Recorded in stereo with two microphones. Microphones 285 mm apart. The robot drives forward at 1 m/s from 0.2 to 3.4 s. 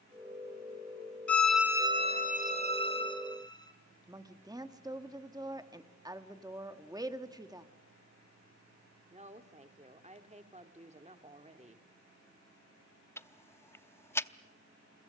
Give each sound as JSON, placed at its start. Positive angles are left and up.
{"t": 1.3, "sound": "a violin", "side_deg": 85, "distance_m": 0.5}
{"t": 4.1, "sound": "a woman speaking", "side_deg": -15, "distance_m": 1.2}
{"t": 9.1, "sound": "a woman speaking", "side_deg": -25, "distance_m": 1.5}
{"t": 13.2, "sound": "ticking", "side_deg": 10, "distance_m": 0.6}